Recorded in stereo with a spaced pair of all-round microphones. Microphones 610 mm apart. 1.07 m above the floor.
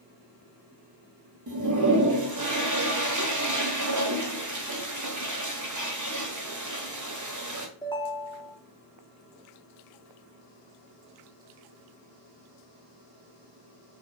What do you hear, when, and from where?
1.5 s a toilet flushing: 30° right (ahead or behind), 0.8 m
7.8 s a ringtone: 5° left (ahead or behind), 1.1 m